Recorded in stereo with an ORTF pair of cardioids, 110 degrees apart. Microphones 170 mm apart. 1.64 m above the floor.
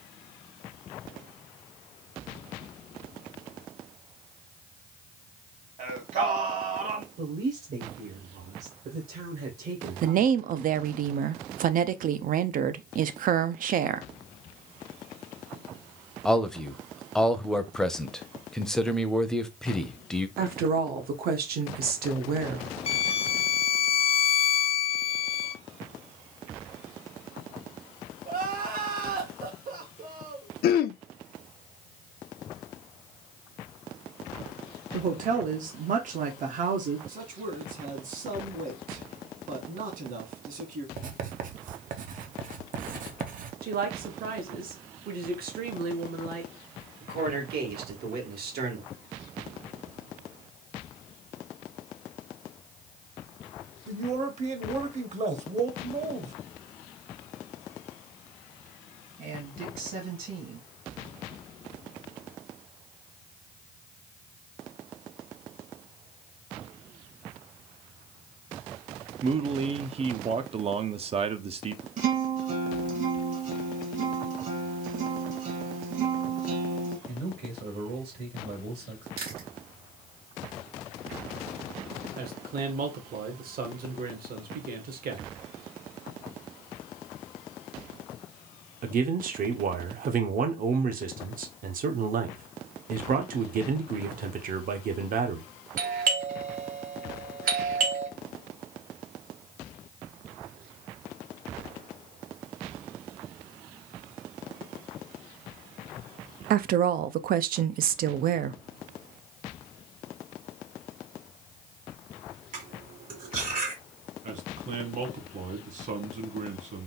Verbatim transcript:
The least they feared was that the town had taken... The name of their redeemer, phonetically rendered, is Kerm Sher. All of you, all who are present, consider me worthy of pity. Do you... After all, the question is still where? The hotel is much like the houses. Such words had some weight, but not enough to secure them. She likes surprises, which is extremely womanlike. The coroner gazed at the witness sternly. The European working class won't move. And Dick's seventeen. Moodily, he walked along the side of the steep. In no case are the roles taken by Wolfsax. As the clan multiplied, the sons and grandsons began to scatter. A given straight wire having one ohm resistance and certain length is brought to a given degree of temperature by a given battery. After all, the question is still where. As the clan multiplied, the sons and grandsons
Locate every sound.
5.8 s singing: 50° right, 2 m
7.2 s a woman speaking: 55° right, 1.5 m
10.0 s a woman speaking: 55° right, 0.7 m
16.2 s a man speaking: 5° left, 0.8 m
20.4 s a woman speaking: 65° right, 1.4 m
22.9 s a violin: 35° left, 0.8 m
28.2 s crying: 60° right, 2.0 m
30.6 s throat clearing: 65° left, 0.6 m
34.9 s a woman speaking: 50° right, 0.9 m
37.1 s a man speaking: 50° right, 2 m
41.0 s writing: 55° right, 0.9 m
43.6 s a woman speaking: 60° right, 2.0 m
47.0 s a man speaking: 70° right, 2 m
53.9 s a man speaking: 45° right, 1.3 m
59.2 s a man speaking: 55° right, 2.5 m
69.2 s a man speaking: 35° right, 0.6 m
72.0 s a guitar: 50° right, 1.9 m
77.1 s a man speaking: 70° right, 2.5 m
79.2 s chewing: 65° right, 2 m
82.2 s a man speaking: 60° right, 1.6 m
88.8 s a man speaking: 55° right, 1.2 m
95.8 s a doorbell: 60° right, 1.7 m
106.5 s a woman speaking: 60° right, 0.6 m
112.5 s cutlery clinking: 55° right, 2.5 m
114.2 s a man speaking: 45° right, 1.7 m